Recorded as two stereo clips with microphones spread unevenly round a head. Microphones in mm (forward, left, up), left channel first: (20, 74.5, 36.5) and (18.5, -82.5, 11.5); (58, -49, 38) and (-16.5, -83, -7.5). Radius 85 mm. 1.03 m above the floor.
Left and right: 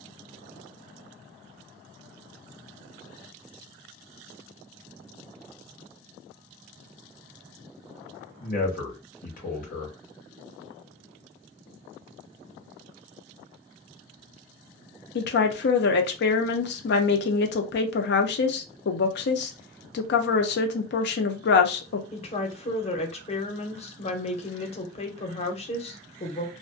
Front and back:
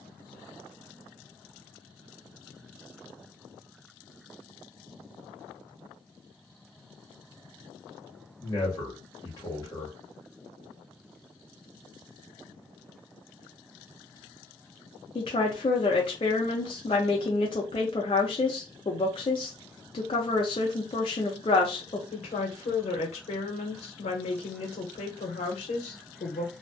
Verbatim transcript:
Never, he told her. He tried further experiments by making little paper houses or boxes to cover a certain portion of grass. He tried further experiments by making little paper houses or boxes.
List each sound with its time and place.
8.4 s a man speaking: 105° left, 1.0 m
15.2 s a woman speaking: 85° left, 0.5 m
22.1 s a woman speaking: 35° left, 0.7 m